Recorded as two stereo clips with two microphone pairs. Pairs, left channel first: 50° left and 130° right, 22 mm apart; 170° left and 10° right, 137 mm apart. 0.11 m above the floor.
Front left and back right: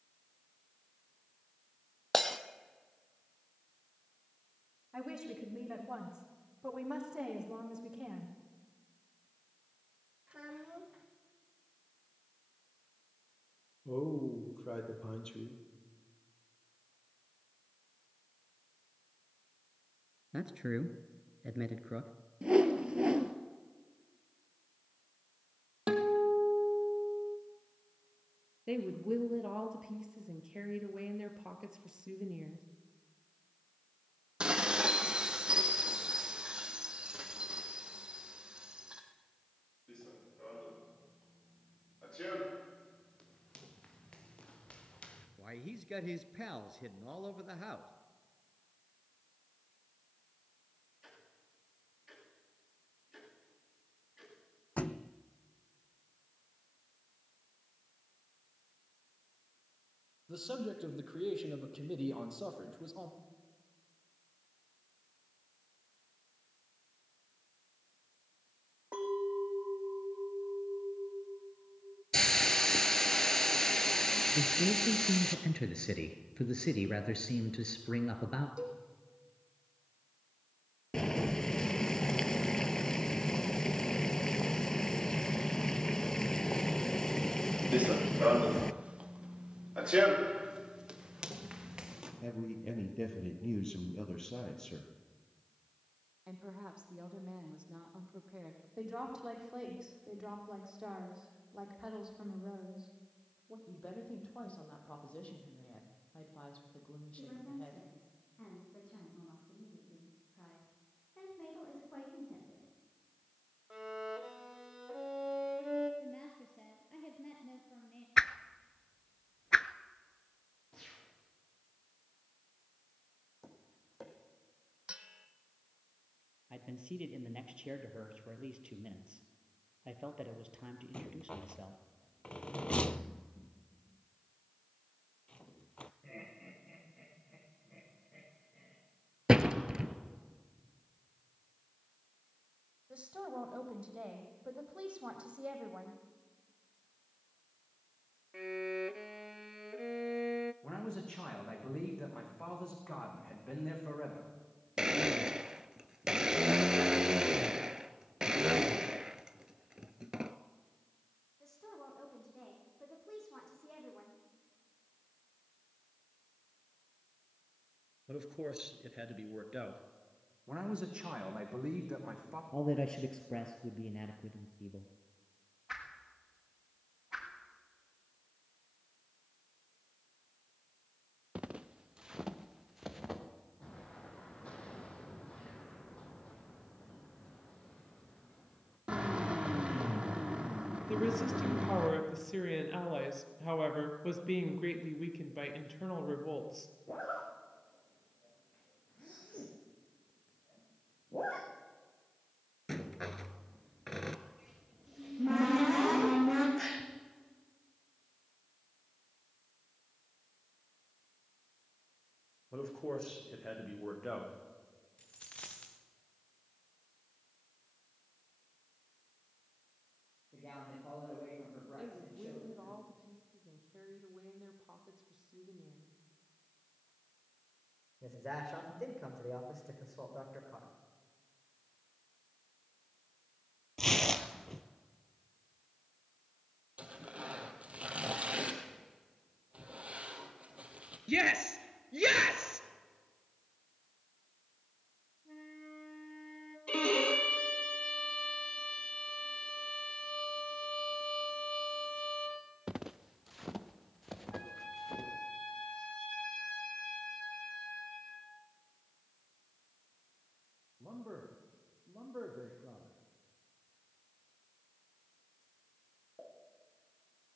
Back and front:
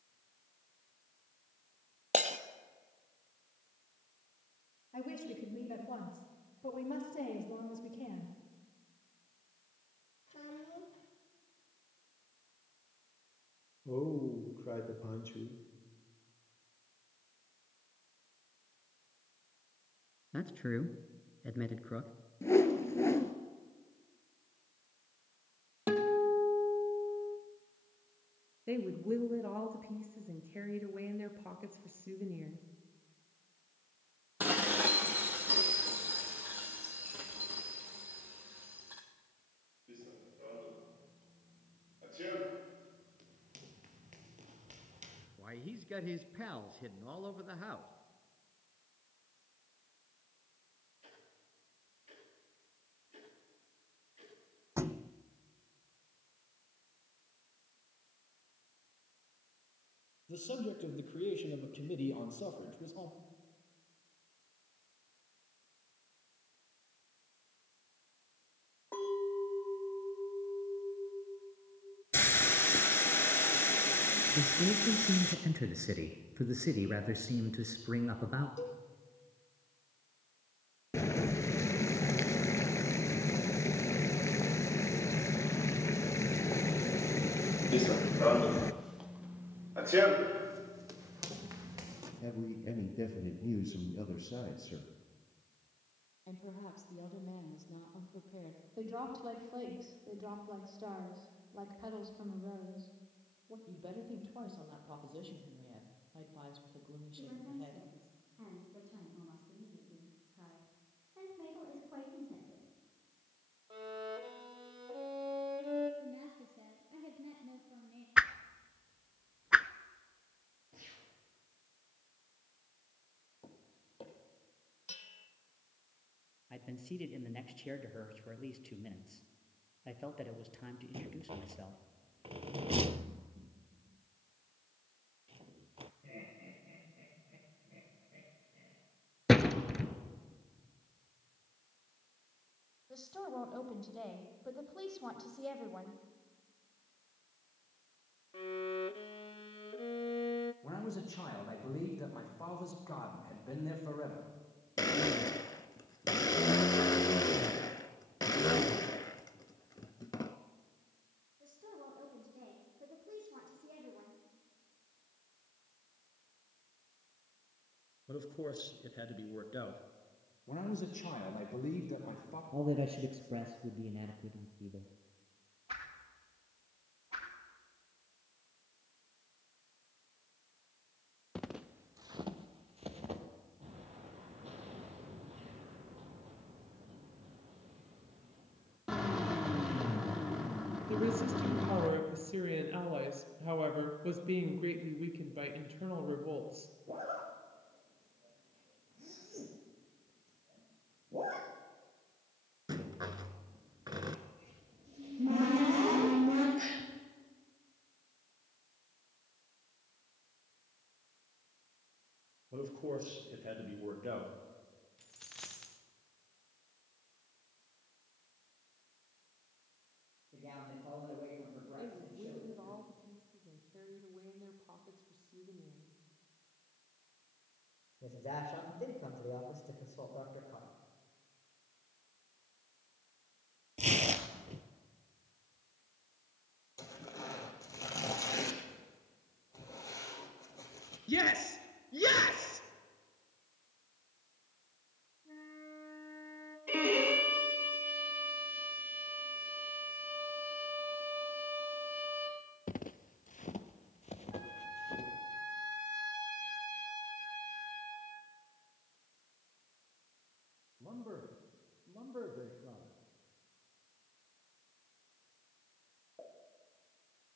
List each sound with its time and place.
2.1 s breaking glass: 30° right, 1.3 m
4.9 s a woman speaking: 175° left, 5 m
10.3 s a child speaking: 165° right, 3.5 m
13.8 s a man speaking: 100° left, 3.5 m
20.3 s a man speaking: 115° right, 1.2 m
22.4 s a whoosh: 125° right, 1.4 m
25.9 s a guitar: 85° right, 3 m
28.7 s a woman speaking: 80° right, 2 m
34.4 s dishes clattering: 85° right, 2.5 m
39.9 s running footsteps: 5° right, 6 m; by 45.3 s 20° left, 3 m
45.4 s a man speaking: 75° right, 1.1 m
51.0 s ticking: 40° right, 9.5 m
54.8 s a thud: 60° left, 0.7 m
60.3 s a man speaking: 165° left, 3.5 m
68.9 s a clink: 115° right, 3 m
72.1 s a hiss: 105° left, 1.6 m
74.3 s a man speaking: 45° left, 1.5 m
78.6 s a cowbell: 165° right, 4 m
80.9 s boiling: 105° left, 0.6 m
87.7 s running footsteps: 145° right, 0.9 m; by 92.1 s 70° right, 4.5 m
92.2 s a man speaking: 110° left, 2 m
96.3 s a woman speaking: 165° right, 4 m
98.8 s a woman speaking: 70° right, 5 m
103.7 s a woman speaking: 35° left, 4 m
107.1 s a woman speaking: 60° left, 7.5 m
113.7 s a violin: 60° right, 2 m
116.0 s a woman speaking: 10° left, 2.5 m
118.2 s a whoosh: 60° left, 0.5 m
120.7 s a gunshot: straight ahead, 9 m
123.4 s tapping: 125° left, 3.5 m
124.9 s a bell: 160° right, 1.3 m
126.5 s a man speaking: 105° right, 2.5 m
130.9 s a rattle: 25° left, 0.5 m
136.0 s laughter: 25° right, 9.5 m
139.3 s a door slam: 100° right, 1.2 m
142.9 s a woman speaking: 105° right, 4 m
148.3 s a violin: 170° left, 0.5 m
150.6 s a man speaking: 105° left, 6.5 m
154.8 s a blender: 150° right, 0.8 m
161.4 s a woman speaking: 15° right, 7.5 m
168.1 s a man speaking: 165° right, 1.9 m
170.5 s a man speaking: 170° right, 4.5 m
172.5 s a man speaking: 5° left, 1.6 m
175.7 s a whoosh: 55° right, 6 m
181.3 s footsteps: 105° right, 1.2 m; by 183.2 s 45° right, 3 m
183.6 s an explosion: 25° left, 2.5 m
188.9 s a drill: 95° right, 4 m
190.9 s a woman speaking: 30° right, 2.5 m
196.9 s a zipper: 30° left, 4 m
202.7 s a rattle: 20° right, 1.3 m
204.2 s a cupboard door: 45° right, 8 m
206.6 s a gasp: 25° right, 2.5 m
212.5 s a man speaking: 10° right, 5 m
215.0 s a dropped coin: 85° left, 3 m
220.3 s a man speaking: 25° left, 8 m
221.8 s a woman speaking: 65° right, 3.5 m
228.0 s a man speaking: 135° left, 5.5 m
233.8 s tearing paper: 20° right, 1.3 m
236.8 s tearing paper: 130° right, 3 m
241.1 s a shout: 155° right, 1.5 m
245.2 s a flute: 110° left, 1.8 m
246.7 s a violin: 65° left, 2.0 m
252.7 s footsteps: straight behind, 0.6 m; by 255.1 s 130° left, 3 m
254.3 s a trumpet: 50° left, 7 m
260.8 s a man speaking: 70° right, 3.5 m
266.2 s a pop: 85° left, 9 m